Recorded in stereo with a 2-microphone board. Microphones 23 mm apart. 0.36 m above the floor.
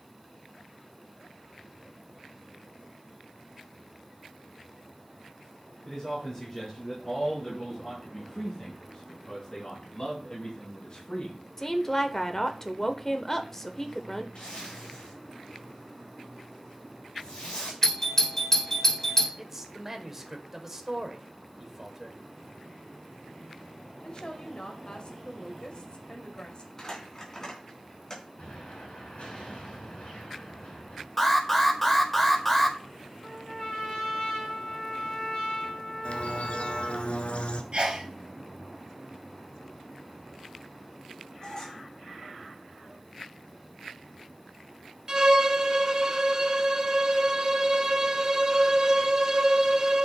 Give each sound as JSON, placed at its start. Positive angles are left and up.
{"t": 5.8, "sound": "a man speaking", "side_deg": 20, "distance_m": 5.0}
{"t": 11.6, "sound": "a woman speaking", "side_deg": 15, "distance_m": 0.8}
{"t": 14.3, "sound": "a zipper", "side_deg": 55, "distance_m": 6.0}
{"t": 17.8, "sound": "a doorbell", "side_deg": 20, "distance_m": 1.4}
{"t": 19.4, "sound": "a man speaking", "side_deg": -20, "distance_m": 1.2}
{"t": 24.0, "sound": "a woman speaking", "side_deg": 45, "distance_m": 1.5}
{"t": 26.8, "sound": "crumpling", "side_deg": 25, "distance_m": 3.5}
{"t": 28.4, "sound": "an explosion", "side_deg": 65, "distance_m": 5.0}
{"t": 31.2, "sound": "an alarm", "side_deg": 10, "distance_m": 1.5}
{"t": 33.2, "sound": "a trumpet", "side_deg": 20, "distance_m": 6.0}
{"t": 36.0, "sound": "a bird", "side_deg": 70, "distance_m": 0.9}
{"t": 37.7, "sound": "a sneeze", "side_deg": -55, "distance_m": 2.5}
{"t": 41.4, "sound": "a squeak", "side_deg": 30, "distance_m": 4.0}
{"t": 45.1, "sound": "a violin", "side_deg": -30, "distance_m": 0.9}